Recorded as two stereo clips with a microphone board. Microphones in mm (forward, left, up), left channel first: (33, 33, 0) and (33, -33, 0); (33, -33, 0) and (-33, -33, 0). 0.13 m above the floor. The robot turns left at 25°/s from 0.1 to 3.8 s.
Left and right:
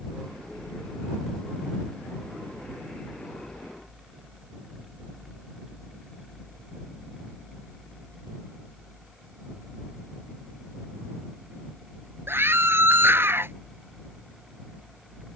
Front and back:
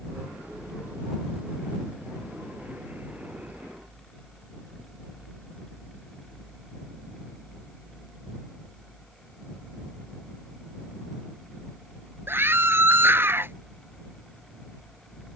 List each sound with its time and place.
12.3 s a scream: 135° right